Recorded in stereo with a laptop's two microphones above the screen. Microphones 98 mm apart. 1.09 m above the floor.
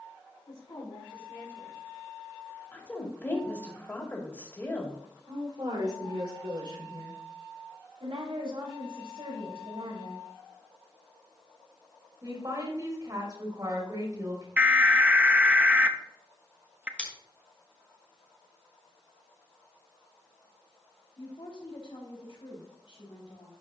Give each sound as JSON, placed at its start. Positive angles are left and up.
{"t": 0.5, "sound": "a woman speaking", "side_deg": 70, "distance_m": 4.0}
{"t": 2.7, "sound": "a woman speaking", "side_deg": 20, "distance_m": 2.0}
{"t": 5.3, "sound": "a woman speaking", "side_deg": -55, "distance_m": 4.5}
{"t": 8.0, "sound": "a woman speaking", "side_deg": -70, "distance_m": 4.0}
{"t": 12.2, "sound": "a woman speaking", "side_deg": -45, "distance_m": 3.0}
{"t": 14.6, "sound": "an alarm", "side_deg": -15, "distance_m": 0.7}
{"t": 17.0, "sound": "scissors", "side_deg": 10, "distance_m": 1.3}
{"t": 21.2, "sound": "a woman speaking", "side_deg": 75, "distance_m": 3.5}